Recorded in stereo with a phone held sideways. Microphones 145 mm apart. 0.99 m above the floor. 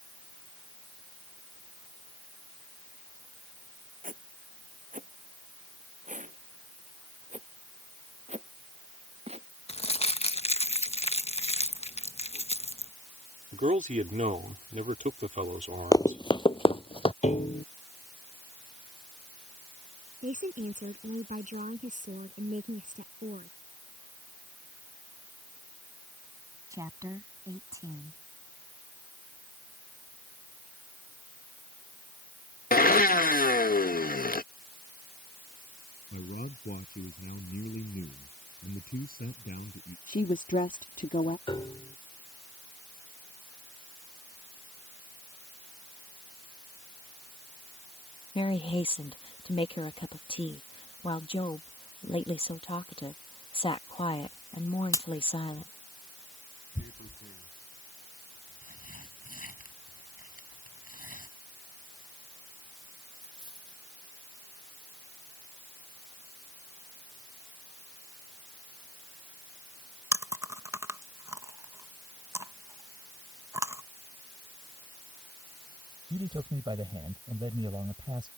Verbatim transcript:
The girls he had known never took the fellow's arms. Mason answered only by drawing his sword and making a step forward. Chapter eighteen. By Rob's watch it was now nearly noon, and the two sat down to eat. She was dressed to go out. Mary hastened to make her a cup of tea, while Job, lately so talkative, sat quiet and mournfully silent. Edie took me by the hand and led me along a passage.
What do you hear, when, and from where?
4.0 s footsteps: 70° right (ahead or behind); by 9.4 s 45° right (ahead or behind)
9.7 s crumpling: 45° left (ahead or behind)
13.5 s a man speaking: 60° right (ahead or behind)
15.9 s running footsteps: 25° left (ahead or behind); by 17.1 s 40° left (ahead or behind)
17.2 s a piano: 55° left (ahead or behind)
20.2 s a woman speaking: 60° right (ahead or behind)
26.7 s a woman speaking: 20° right (ahead or behind)
32.7 s a blender: 85° left
36.1 s a man speaking: 85° left
40.1 s a woman speaking: 65° left (ahead or behind)
41.5 s a piano: 35° left (ahead or behind)
48.4 s a woman speaking: 40° left (ahead or behind)
54.9 s a crack: 25° left (ahead or behind)
56.8 s tearing paper: 75° left (ahead or behind)
63.1 s a dropped coin: 5° right (ahead or behind)
70.1 s chewing: 20° right (ahead or behind)
76.1 s a man speaking: 35° right (ahead or behind)